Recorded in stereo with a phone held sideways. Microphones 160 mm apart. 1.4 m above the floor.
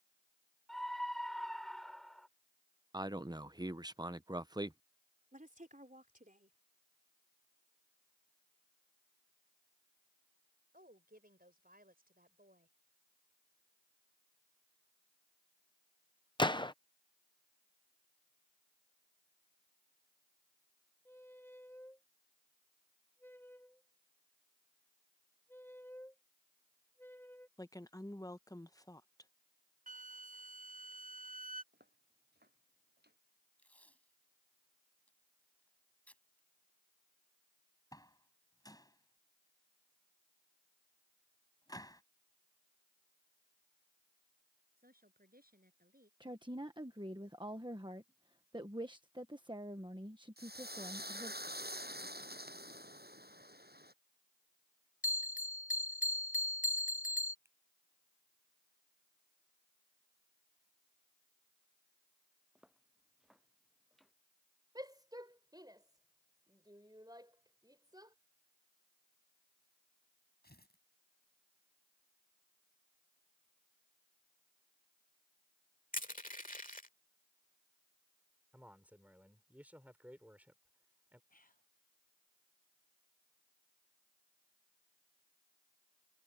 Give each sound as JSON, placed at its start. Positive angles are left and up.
{"t": 0.7, "sound": "a scream", "side_deg": 0}
{"t": 2.9, "sound": "a man speaking", "side_deg": -25}
{"t": 5.3, "sound": "a woman speaking", "side_deg": -55}
{"t": 10.7, "sound": "a woman speaking", "side_deg": -65}
{"t": 16.4, "sound": "a gunshot", "side_deg": 30}
{"t": 21.1, "sound": "a squeak", "side_deg": 15}
{"t": 27.6, "sound": "a woman speaking", "side_deg": 20}
{"t": 29.9, "sound": "a flute", "side_deg": -55}
{"t": 31.7, "sound": "footsteps", "side_deg": -80}
{"t": 33.6, "sound": "tape being pulled", "side_deg": 10}
{"t": 37.9, "sound": "a door slam", "side_deg": 20}
{"t": 44.8, "sound": "a woman speaking", "side_deg": -65}
{"t": 46.2, "sound": "a woman speaking", "side_deg": -30}
{"t": 50.4, "sound": "frying", "side_deg": -75}
{"t": 55.0, "sound": "a bell", "side_deg": 55}
{"t": 57.5, "sound": "a finger snap", "side_deg": -15}
{"t": 62.5, "sound": "footsteps", "side_deg": -5}
{"t": 64.8, "sound": "a shout", "side_deg": -25}
{"t": 70.4, "sound": "tearing paper", "side_deg": 80}
{"t": 75.9, "sound": "crushing", "side_deg": 55}
{"t": 78.5, "sound": "a man speaking", "side_deg": -10}
{"t": 81.3, "sound": "whispering", "side_deg": 60}